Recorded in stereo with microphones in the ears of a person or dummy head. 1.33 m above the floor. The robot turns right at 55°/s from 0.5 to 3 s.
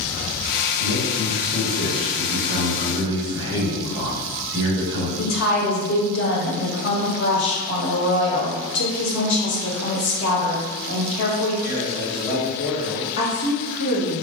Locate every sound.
0.8 s a man speaking: 80° left, 1.4 m; by 5.1 s 160° right, 1.4 m
5.2 s a woman speaking: 65° left (ahead or behind), 1.6 m
11.6 s a man speaking: 75° left (ahead or behind), 1.8 m
13.2 s a woman speaking: 55° left (ahead or behind), 1.4 m